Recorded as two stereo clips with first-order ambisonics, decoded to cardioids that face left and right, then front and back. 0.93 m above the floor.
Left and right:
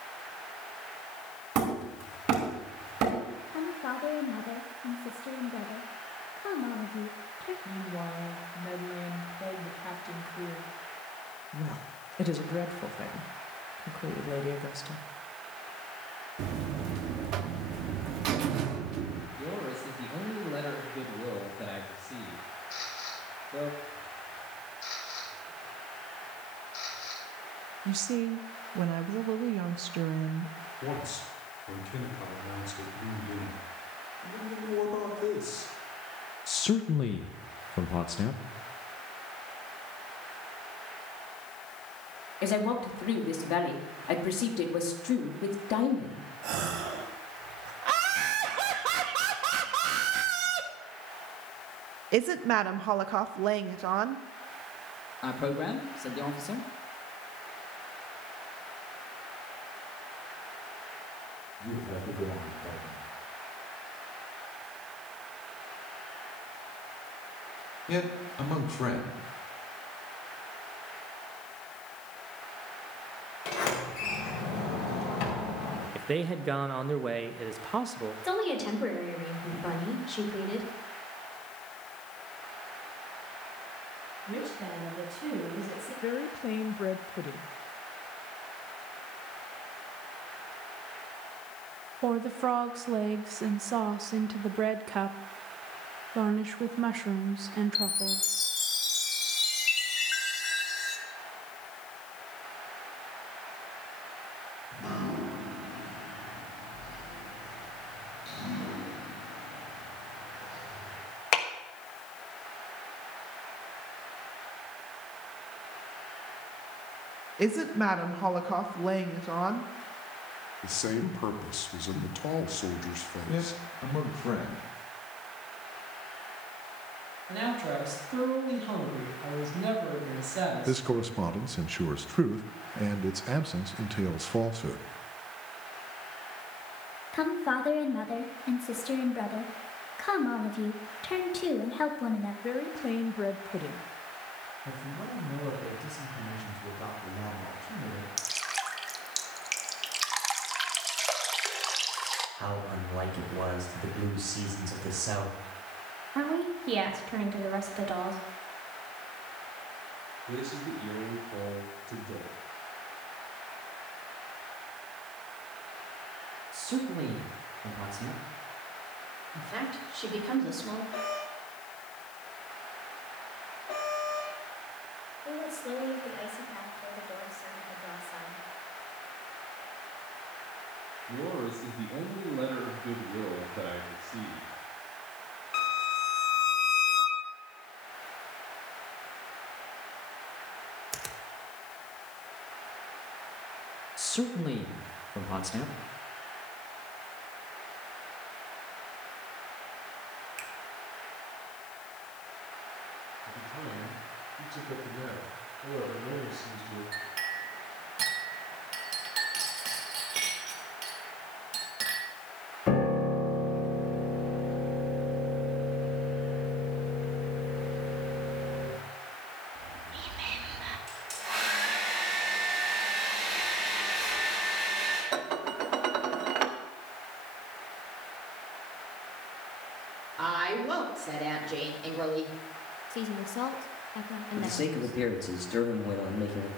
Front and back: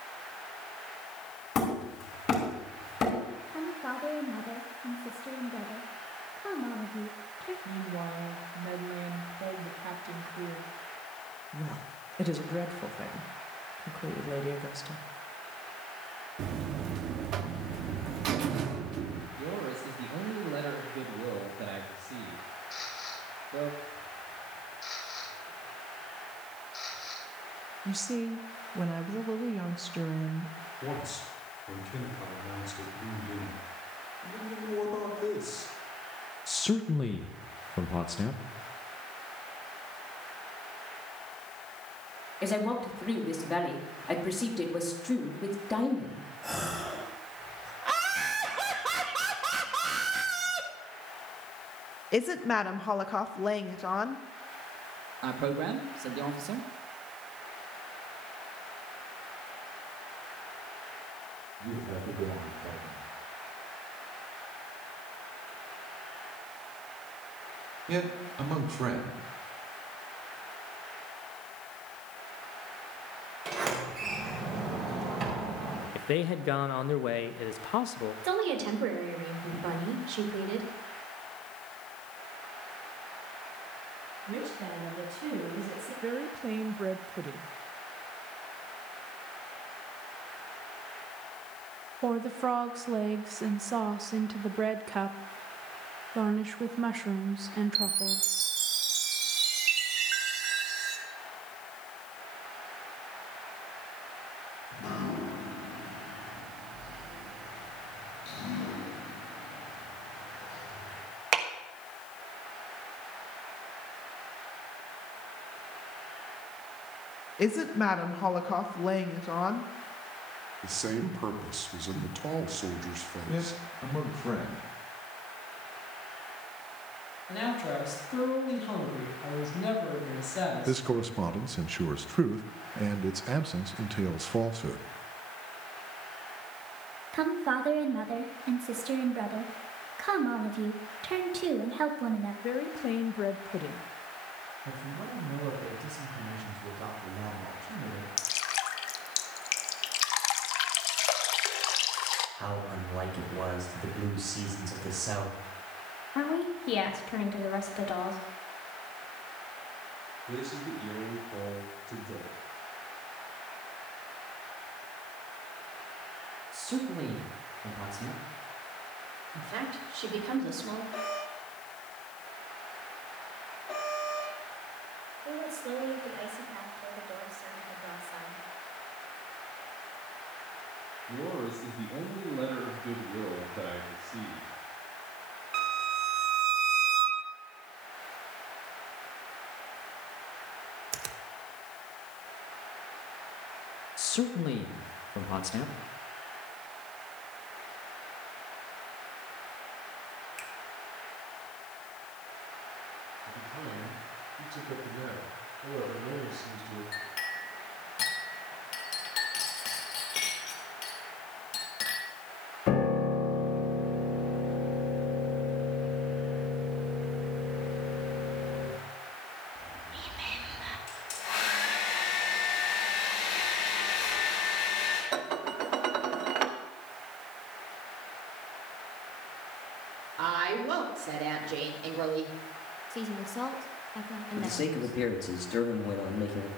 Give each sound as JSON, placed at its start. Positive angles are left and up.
{"t": 1.6, "sound": "hammering", "azimuth_deg": -55, "distance_m": 4.0}
{"t": 3.5, "sound": "a woman speaking", "azimuth_deg": 85, "distance_m": 0.8}
{"t": 7.7, "sound": "a woman speaking", "azimuth_deg": 170, "distance_m": 1.6}
{"t": 11.5, "sound": "a woman speaking", "azimuth_deg": 80, "distance_m": 0.9}
{"t": 16.4, "sound": "a buzzer", "azimuth_deg": -130, "distance_m": 0.8}
{"t": 19.4, "sound": "a man speaking", "azimuth_deg": 175, "distance_m": 1.3}
{"t": 22.7, "sound": "a camera shutter", "azimuth_deg": 70, "distance_m": 6.0}
{"t": 27.9, "sound": "a woman speaking", "azimuth_deg": -100, "distance_m": 0.7}
{"t": 30.8, "sound": "a man speaking", "azimuth_deg": 70, "distance_m": 2.5}
{"t": 36.5, "sound": "a man speaking", "azimuth_deg": 65, "distance_m": 0.6}
{"t": 42.4, "sound": "a woman speaking", "azimuth_deg": 75, "distance_m": 1.8}
{"t": 46.4, "sound": "a gasp", "azimuth_deg": -90, "distance_m": 2.0}
{"t": 47.8, "sound": "laughter", "azimuth_deg": -110, "distance_m": 0.9}
{"t": 52.1, "sound": "a woman speaking", "azimuth_deg": -70, "distance_m": 0.6}
{"t": 55.2, "sound": "a man speaking", "azimuth_deg": 150, "distance_m": 1.3}
{"t": 61.6, "sound": "a man speaking", "azimuth_deg": 170, "distance_m": 7.0}
{"t": 67.9, "sound": "a man speaking", "azimuth_deg": 135, "distance_m": 2.0}
{"t": 73.5, "sound": "a sliding door", "azimuth_deg": 115, "distance_m": 4.0}
{"t": 76.0, "sound": "a man speaking", "azimuth_deg": -20, "distance_m": 0.6}
{"t": 78.2, "sound": "a woman speaking", "azimuth_deg": 165, "distance_m": 2.5}
{"t": 84.3, "sound": "a woman speaking", "azimuth_deg": -175, "distance_m": 8.0}
{"t": 86.0, "sound": "a woman speaking", "azimuth_deg": 120, "distance_m": 0.7}
{"t": 92.0, "sound": "a woman speaking", "azimuth_deg": -125, "distance_m": 0.7}
{"t": 97.8, "sound": "a chime", "azimuth_deg": 150, "distance_m": 1.7}
{"t": 104.7, "sound": "dripping", "azimuth_deg": 25, "distance_m": 6.0}
{"t": 111.3, "sound": "a clap", "azimuth_deg": 130, "distance_m": 1.1}
{"t": 117.4, "sound": "a woman speaking", "azimuth_deg": -20, "distance_m": 0.9}
{"t": 120.6, "sound": "a man speaking", "azimuth_deg": 120, "distance_m": 1.1}
{"t": 123.3, "sound": "a man speaking", "azimuth_deg": 70, "distance_m": 1.1}
{"t": 127.3, "sound": "a man speaking", "azimuth_deg": -55, "distance_m": 4.5}
{"t": 130.7, "sound": "a man speaking", "azimuth_deg": -150, "distance_m": 0.6}
{"t": 137.1, "sound": "a woman speaking", "azimuth_deg": 145, "distance_m": 1.3}
{"t": 142.4, "sound": "a woman speaking", "azimuth_deg": 30, "distance_m": 0.8}
{"t": 144.7, "sound": "a man speaking", "azimuth_deg": 165, "distance_m": 6.0}
{"t": 148.2, "sound": "dripping", "azimuth_deg": -5, "distance_m": 0.6}
{"t": 152.4, "sound": "a man speaking", "azimuth_deg": -125, "distance_m": 4.5}
{"t": 156.2, "sound": "a woman speaking", "azimuth_deg": -40, "distance_m": 2.0}
{"t": 160.3, "sound": "a man speaking", "azimuth_deg": -120, "distance_m": 4.0}
{"t": 166.5, "sound": "a man speaking", "azimuth_deg": -120, "distance_m": 1.6}
{"t": 169.3, "sound": "a woman speaking", "azimuth_deg": -165, "distance_m": 3.0}
{"t": 170.9, "sound": "a doorbell", "azimuth_deg": 55, "distance_m": 6.0}
{"t": 175.2, "sound": "a woman speaking", "azimuth_deg": 155, "distance_m": 2.5}
{"t": 181.1, "sound": "a man speaking", "azimuth_deg": -125, "distance_m": 1.6}
{"t": 185.5, "sound": "a violin", "azimuth_deg": 135, "distance_m": 0.9}
{"t": 190.9, "sound": "a finger snap", "azimuth_deg": -175, "distance_m": 0.6}
{"t": 194.0, "sound": "a man speaking", "azimuth_deg": 15, "distance_m": 1.2}
{"t": 200.4, "sound": "a finger snap", "azimuth_deg": -85, "distance_m": 1.8}
{"t": 203.3, "sound": "a man speaking", "azimuth_deg": -175, "distance_m": 8.5}
{"t": 206.9, "sound": "a clink", "azimuth_deg": -45, "distance_m": 2.0}
{"t": 212.7, "sound": "a piano", "azimuth_deg": 35, "distance_m": 4.5}
{"t": 219.6, "sound": "whispering", "azimuth_deg": -120, "distance_m": 1.5}
{"t": 220.9, "sound": "a hair dryer", "azimuth_deg": -15, "distance_m": 6.0}
{"t": 225.1, "sound": "dishes clattering", "azimuth_deg": -135, "distance_m": 0.8}
{"t": 230.2, "sound": "a woman speaking", "azimuth_deg": -165, "distance_m": 3.0}
{"t": 232.9, "sound": "a woman speaking", "azimuth_deg": 75, "distance_m": 1.3}
{"t": 234.4, "sound": "a man speaking", "azimuth_deg": 40, "distance_m": 1.6}